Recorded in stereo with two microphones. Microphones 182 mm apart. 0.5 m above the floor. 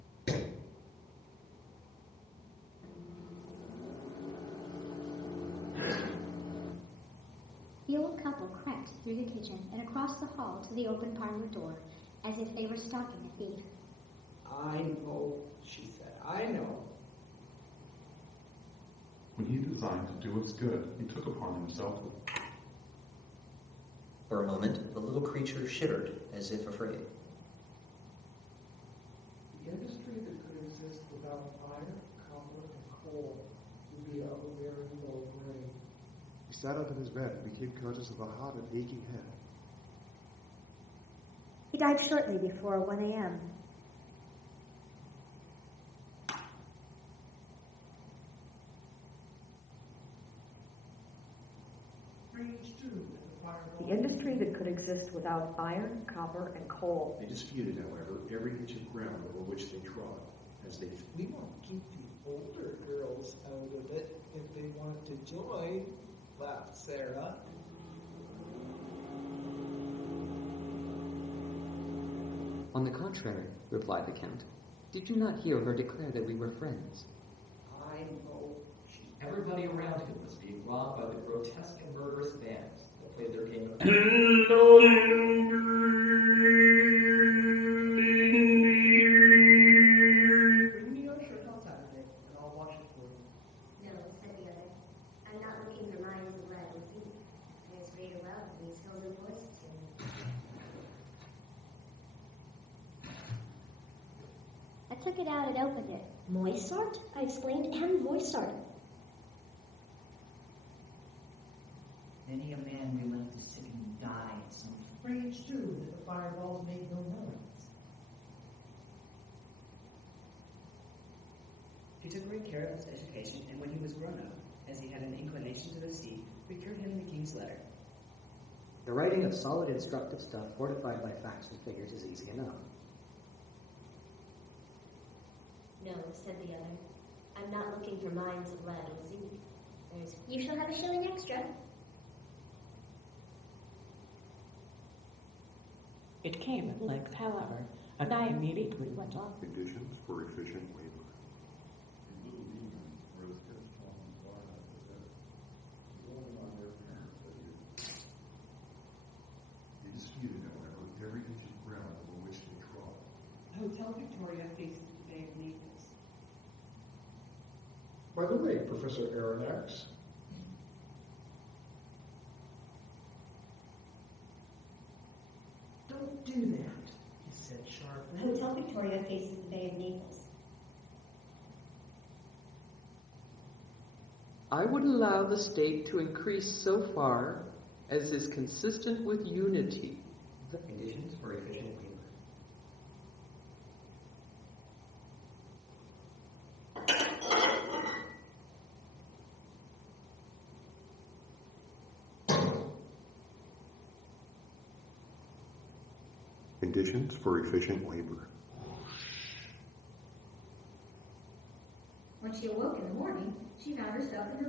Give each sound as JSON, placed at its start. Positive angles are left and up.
{"t": 0.3, "sound": "hammering", "side_deg": 70, "distance_m": 4.5}
{"t": 2.8, "sound": "a microwave", "side_deg": 25, "distance_m": 1.0}
{"t": 5.7, "sound": "breathing", "side_deg": -10, "distance_m": 3.5}
{"t": 7.9, "sound": "a woman speaking", "side_deg": -25, "distance_m": 0.9}
{"t": 14.4, "sound": "a woman speaking", "side_deg": 35, "distance_m": 1.7}
{"t": 19.4, "sound": "a man speaking", "side_deg": 5, "distance_m": 3.0}
{"t": 22.3, "sound": "a camera shutter", "side_deg": -60, "distance_m": 1.0}
{"t": 24.3, "sound": "a man speaking", "side_deg": 0, "distance_m": 1.9}
{"t": 29.5, "sound": "a woman speaking", "side_deg": 65, "distance_m": 3.5}
{"t": 36.5, "sound": "a man speaking", "side_deg": -25, "distance_m": 0.8}
{"t": 41.7, "sound": "a woman speaking", "side_deg": -15, "distance_m": 0.8}
{"t": 46.3, "sound": "crushing", "side_deg": -75, "distance_m": 1.9}
{"t": 52.3, "sound": "a man speaking", "side_deg": 70, "distance_m": 4.0}
{"t": 53.8, "sound": "a woman speaking", "side_deg": 10, "distance_m": 1.0}
{"t": 57.2, "sound": "a man speaking", "side_deg": -40, "distance_m": 4.0}
{"t": 61.1, "sound": "a woman speaking", "side_deg": 35, "distance_m": 1.5}
{"t": 67.5, "sound": "a microwave", "side_deg": -35, "distance_m": 0.7}
{"t": 72.7, "sound": "a man speaking", "side_deg": 25, "distance_m": 0.7}
{"t": 77.7, "sound": "a woman speaking", "side_deg": 65, "distance_m": 1.7}
{"t": 79.2, "sound": "a man speaking", "side_deg": 75, "distance_m": 3.5}
{"t": 83.8, "sound": "singing", "side_deg": -30, "distance_m": 1.3}
{"t": 90.7, "sound": "a woman speaking", "side_deg": -55, "distance_m": 2.0}
{"t": 93.8, "sound": "a woman speaking", "side_deg": -50, "distance_m": 4.0}
{"t": 100.0, "sound": "a splash", "side_deg": 85, "distance_m": 2.5}
{"t": 104.9, "sound": "a woman speaking", "side_deg": -25, "distance_m": 0.7}
{"t": 106.3, "sound": "a woman speaking", "side_deg": -30, "distance_m": 1.2}
{"t": 112.2, "sound": "a man speaking", "side_deg": -70, "distance_m": 2.5}
{"t": 115.0, "sound": "a man speaking", "side_deg": 30, "distance_m": 2.5}
{"t": 122.0, "sound": "a man speaking", "side_deg": -55, "distance_m": 2.0}
{"t": 128.9, "sound": "a man speaking", "side_deg": 20, "distance_m": 0.9}
{"t": 135.8, "sound": "a woman speaking", "side_deg": -40, "distance_m": 2.5}
{"t": 140.3, "sound": "a woman speaking", "side_deg": 55, "distance_m": 1.5}
{"t": 146.2, "sound": "a woman speaking", "side_deg": -35, "distance_m": 0.8}
{"t": 149.4, "sound": "a man speaking", "side_deg": 15, "distance_m": 1.0}
{"t": 152.1, "sound": "a man speaking", "side_deg": 60, "distance_m": 2.5}
{"t": 157.7, "sound": "a dropped coin", "side_deg": -50, "distance_m": 2.0}
{"t": 159.8, "sound": "a man speaking", "side_deg": -25, "distance_m": 4.0}
{"t": 163.5, "sound": "a woman speaking", "side_deg": 40, "distance_m": 3.5}
{"t": 168.1, "sound": "a man speaking", "side_deg": -45, "distance_m": 2.0}
{"t": 170.3, "sound": "a snare drum", "side_deg": 55, "distance_m": 4.5}
{"t": 175.9, "sound": "a woman speaking", "side_deg": 10, "distance_m": 3.5}
{"t": 178.2, "sound": "a woman speaking", "side_deg": 45, "distance_m": 1.8}
{"t": 184.5, "sound": "a woman speaking", "side_deg": 25, "distance_m": 0.8}
{"t": 190.7, "sound": "a man speaking", "side_deg": -70, "distance_m": 3.0}
{"t": 196.8, "sound": "dishes clattering", "side_deg": -35, "distance_m": 2.5}
{"t": 202.3, "sound": "a sliding door", "side_deg": 50, "distance_m": 5.0}
{"t": 206.6, "sound": "a man speaking", "side_deg": -15, "distance_m": 0.7}
{"t": 208.5, "sound": "a whoosh", "side_deg": 10, "distance_m": 3.0}
{"t": 212.2, "sound": "a woman speaking", "side_deg": 65, "distance_m": 4.5}